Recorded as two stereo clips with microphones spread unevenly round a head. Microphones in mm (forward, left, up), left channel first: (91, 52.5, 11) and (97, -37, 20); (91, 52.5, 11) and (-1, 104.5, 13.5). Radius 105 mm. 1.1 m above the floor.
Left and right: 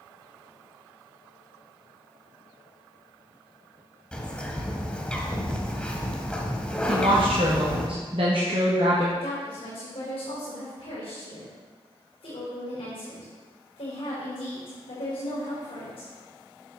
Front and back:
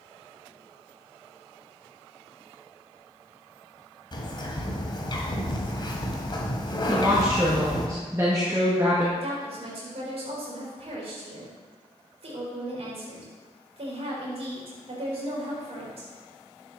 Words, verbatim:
He watched her a moment, then strode rapid. Doubtless my two brothers also have perished here. The old woman answered, They have indeed, but there is no help for it.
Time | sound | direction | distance
4.1 | a bird | 15° left | 2.0 m
6.9 | a woman speaking | 135° right | 1.4 m
9.2 | a woman speaking | 130° left | 4 m